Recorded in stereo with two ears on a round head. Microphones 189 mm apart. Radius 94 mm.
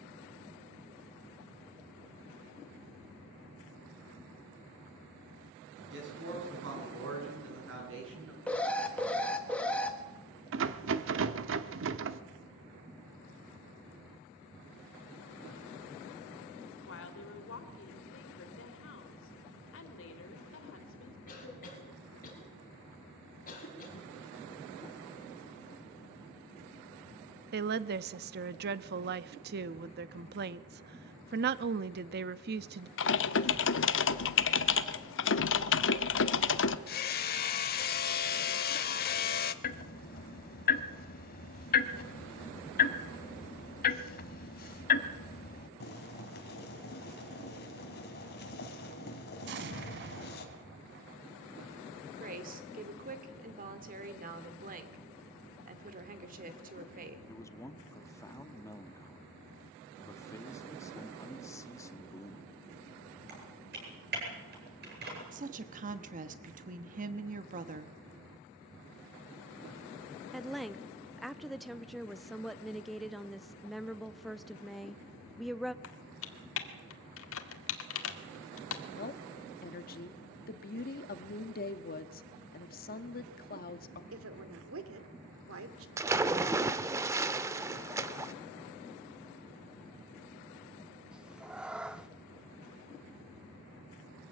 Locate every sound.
5.8 s a man speaking: 55° right (ahead or behind), 7 m; by 8.4 s 65° right (ahead or behind), 9.5 m
8.5 s an alarm: 5° left (ahead or behind), 1.7 m
10.5 s a rattle: 60° right (ahead or behind), 1.1 m
16.9 s a woman speaking: 60° left (ahead or behind), 3 m
21.3 s a cough: 45° left (ahead or behind), 5.5 m
27.5 s a woman speaking: 45° right (ahead or behind), 0.6 m
33.0 s typing on a keyboard: 60° left (ahead or behind), 0.9 m
36.9 s hammering: 45° left (ahead or behind), 1.0 m
39.6 s ticking: 40° left (ahead or behind), 1.1 m
45.8 s boiling: 50° left (ahead or behind), 3 m
49.5 s an explosion: 50° right (ahead or behind), 0.8 m
52.2 s a woman speaking: 40° right (ahead or behind), 2 m
57.3 s a man speaking: 15° left (ahead or behind), 1.0 m
63.3 s typing on a keyboard: 50° right (ahead or behind), 9 m
65.3 s a woman speaking: 35° right (ahead or behind), 1.0 m
70.3 s a woman speaking: centre (ahead or behind), 0.5 m
75.8 s typing on a keyboard: 65° left (ahead or behind), 2.0 m
79.0 s a woman speaking: 40° left (ahead or behind), 1.2 m
84.1 s a woman speaking: 65° right (ahead or behind), 2 m
86.0 s a splash: 15° right (ahead or behind), 0.9 m
91.1 s a cat meowing: 5° right (ahead or behind), 0.7 m